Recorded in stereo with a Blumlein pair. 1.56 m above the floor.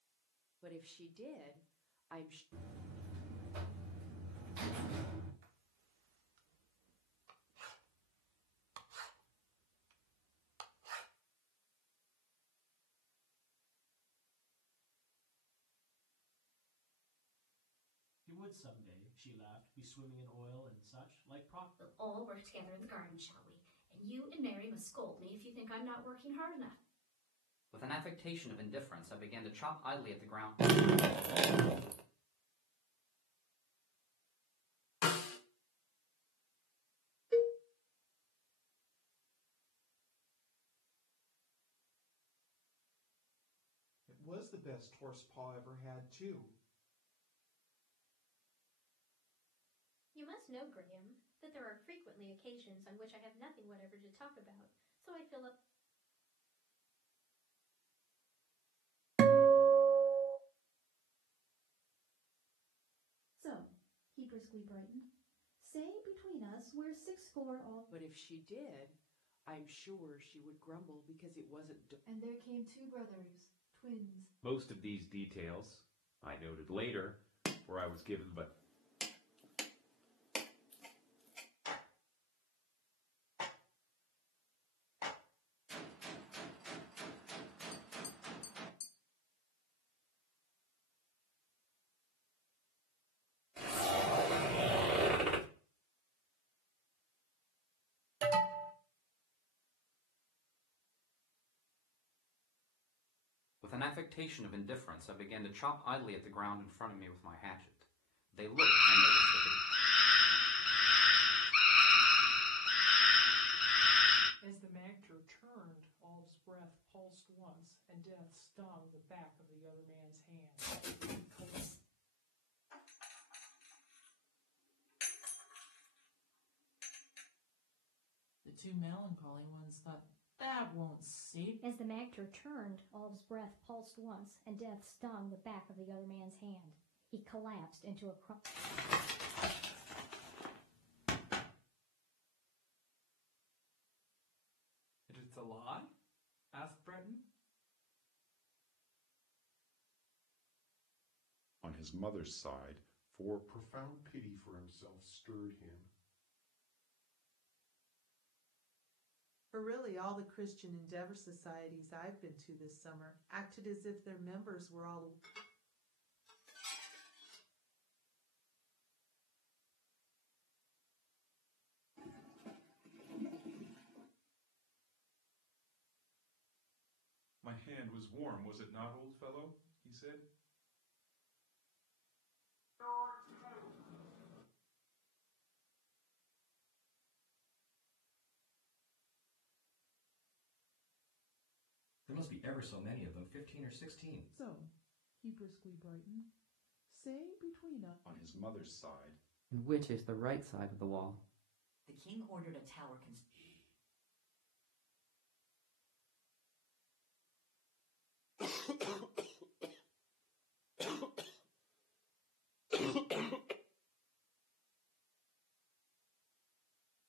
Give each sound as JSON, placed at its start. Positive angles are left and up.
{"t": 0.6, "sound": "a woman speaking", "azimuth_deg": -5, "distance_m": 1.0}
{"t": 2.5, "sound": "a buzzer", "azimuth_deg": -35, "distance_m": 1.3}
{"t": 5.4, "sound": "writing", "azimuth_deg": -55, "distance_m": 0.5}
{"t": 18.3, "sound": "a man speaking", "azimuth_deg": -20, "distance_m": 3.0}
{"t": 21.8, "sound": "a woman speaking", "azimuth_deg": -20, "distance_m": 3.0}
{"t": 27.7, "sound": "a man speaking", "azimuth_deg": 15, "distance_m": 1.7}
{"t": 30.6, "sound": "dripping", "azimuth_deg": -25, "distance_m": 0.7}
{"t": 35.0, "sound": "a snare drum", "azimuth_deg": 40, "distance_m": 0.8}
{"t": 37.3, "sound": "a cowbell", "azimuth_deg": -5, "distance_m": 0.8}
{"t": 44.1, "sound": "a man speaking", "azimuth_deg": 15, "distance_m": 1.2}
{"t": 50.1, "sound": "a woman speaking", "azimuth_deg": -10, "distance_m": 1.5}
{"t": 59.2, "sound": "a guitar", "azimuth_deg": -30, "distance_m": 0.5}
{"t": 63.4, "sound": "a woman speaking", "azimuth_deg": -40, "distance_m": 0.9}
{"t": 67.9, "sound": "a woman speaking", "azimuth_deg": 20, "distance_m": 0.9}
{"t": 72.1, "sound": "a woman speaking", "azimuth_deg": -20, "distance_m": 1.8}
{"t": 74.4, "sound": "a man speaking", "azimuth_deg": 15, "distance_m": 0.8}
{"t": 77.5, "sound": "chopping", "azimuth_deg": 0, "distance_m": 0.7}
{"t": 81.7, "sound": "a clap", "azimuth_deg": 50, "distance_m": 1.5}
{"t": 85.7, "sound": "a gunshot", "azimuth_deg": -15, "distance_m": 0.6}
{"t": 87.7, "sound": "tapping", "azimuth_deg": 55, "distance_m": 0.5}
{"t": 93.6, "sound": "a zipper", "azimuth_deg": -15, "distance_m": 2.5}
{"t": 98.2, "sound": "an alarm", "azimuth_deg": -35, "distance_m": 1.1}
{"t": 103.6, "sound": "a man speaking", "azimuth_deg": 35, "distance_m": 1.1}
{"t": 108.6, "sound": "a scream", "azimuth_deg": 20, "distance_m": 1.0}
{"t": 114.4, "sound": "a woman speaking", "azimuth_deg": -25, "distance_m": 1.7}
{"t": 120.6, "sound": "tape being pulled", "azimuth_deg": 40, "distance_m": 2.0}
{"t": 122.7, "sound": "a doorbell", "azimuth_deg": 35, "distance_m": 1.7}
{"t": 128.4, "sound": "a woman speaking", "azimuth_deg": 60, "distance_m": 0.7}
{"t": 131.6, "sound": "a woman speaking", "azimuth_deg": -25, "distance_m": 0.5}
{"t": 138.4, "sound": "tapping", "azimuth_deg": 20, "distance_m": 1.1}
{"t": 145.1, "sound": "a man speaking", "azimuth_deg": 10, "distance_m": 1.4}
{"t": 151.6, "sound": "a man speaking", "azimuth_deg": -10, "distance_m": 0.6}
{"t": 153.5, "sound": "a man speaking", "azimuth_deg": 45, "distance_m": 2.0}
{"t": 159.5, "sound": "a woman speaking", "azimuth_deg": -25, "distance_m": 0.7}
{"t": 165.2, "sound": "dishes clattering", "azimuth_deg": 10, "distance_m": 1.8}
{"t": 172.0, "sound": "a toilet flushing", "azimuth_deg": -15, "distance_m": 1.7}
{"t": 177.4, "sound": "a man speaking", "azimuth_deg": -45, "distance_m": 1.3}
{"t": 182.8, "sound": "a sliding door", "azimuth_deg": 40, "distance_m": 0.8}
{"t": 192.1, "sound": "a man speaking", "azimuth_deg": 45, "distance_m": 2.5}
{"t": 194.3, "sound": "a woman speaking", "azimuth_deg": 35, "distance_m": 0.5}
{"t": 198.1, "sound": "a man speaking", "azimuth_deg": 15, "distance_m": 1.6}
{"t": 199.5, "sound": "a man speaking", "azimuth_deg": -45, "distance_m": 0.5}
{"t": 201.9, "sound": "a man speaking", "azimuth_deg": -20, "distance_m": 1.9}
{"t": 203.3, "sound": "whispering", "azimuth_deg": -55, "distance_m": 0.9}
{"t": 208.4, "sound": "a cough", "azimuth_deg": 15, "distance_m": 0.5}